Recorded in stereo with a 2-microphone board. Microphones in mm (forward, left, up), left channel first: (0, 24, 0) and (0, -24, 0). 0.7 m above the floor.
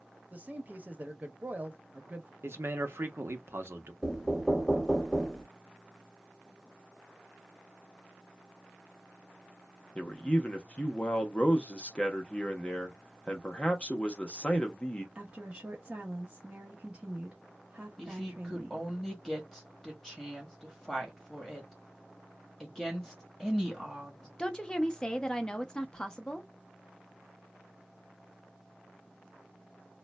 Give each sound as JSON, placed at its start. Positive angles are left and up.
{"t": 0.3, "sound": "a man speaking", "side_deg": -35, "distance_m": 0.6}
{"t": 2.4, "sound": "a man speaking", "side_deg": -55, "distance_m": 0.8}
{"t": 4.0, "sound": "knocking", "side_deg": -5, "distance_m": 1.0}
{"t": 9.9, "sound": "a man speaking", "side_deg": 25, "distance_m": 0.7}
{"t": 15.2, "sound": "a woman speaking", "side_deg": -25, "distance_m": 0.8}
{"t": 18.0, "sound": "a woman speaking", "side_deg": 10, "distance_m": 0.9}
{"t": 24.4, "sound": "a woman speaking", "side_deg": 20, "distance_m": 0.5}